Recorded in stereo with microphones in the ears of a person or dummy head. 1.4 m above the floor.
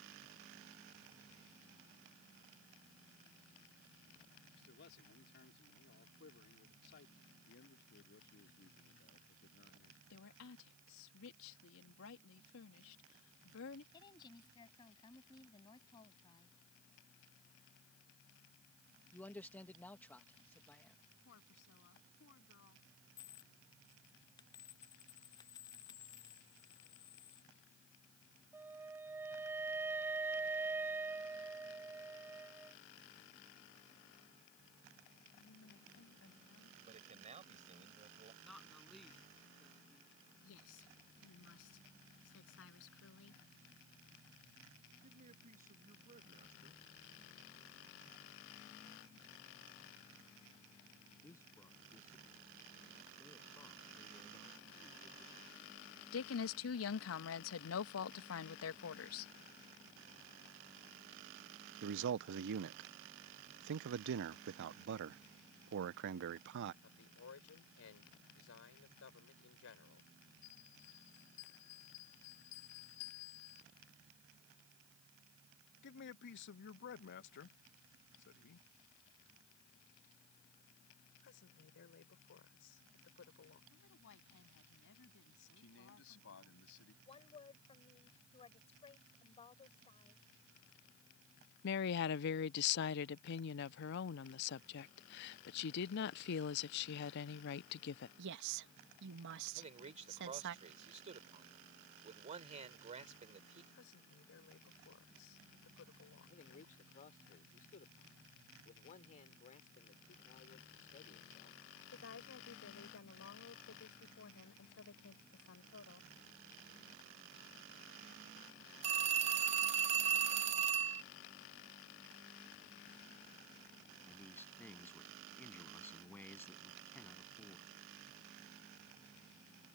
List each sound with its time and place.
4.5 s a man speaking: 60° left (ahead or behind)
7.5 s a man speaking: 55° left (ahead or behind)
10.1 s a woman speaking: 75° left (ahead or behind)
13.9 s a woman speaking: 25° left (ahead or behind)
19.1 s a man speaking: 5° left (ahead or behind)
21.2 s a woman speaking: 65° left (ahead or behind)
23.2 s a dropped coin: 25° left (ahead or behind)
28.5 s a flute: 15° right (ahead or behind)
35.4 s a woman speaking: 85° left
36.8 s a man speaking: 40° right (ahead or behind)
38.4 s a woman speaking: centre (ahead or behind)
40.4 s a woman speaking: 75° left (ahead or behind)
45.0 s a man speaking: 45° right (ahead or behind)
51.2 s a man speaking: 15° left (ahead or behind)
56.1 s a woman speaking: 80° left
61.8 s a man speaking: 70° right (ahead or behind)
66.8 s a man speaking: 75° left (ahead or behind)
70.4 s a bell: 90° left
75.8 s a man speaking: 60° left (ahead or behind)
81.2 s a woman speaking: 60° left (ahead or behind)
83.7 s a woman speaking: 70° left (ahead or behind)
85.6 s a man speaking: 80° left
87.0 s a woman speaking: 30° left (ahead or behind)
91.6 s a woman speaking: 60° left (ahead or behind)
98.2 s a woman speaking: 75° right (ahead or behind)
99.5 s a man speaking: 40° right (ahead or behind)
103.7 s a woman speaking: 80° left
106.3 s a man speaking: 40° left (ahead or behind)
111.9 s a woman speaking: 75° left (ahead or behind)
118.8 s a phone ringing: 35° right (ahead or behind)
124.1 s a man speaking: 10° left (ahead or behind)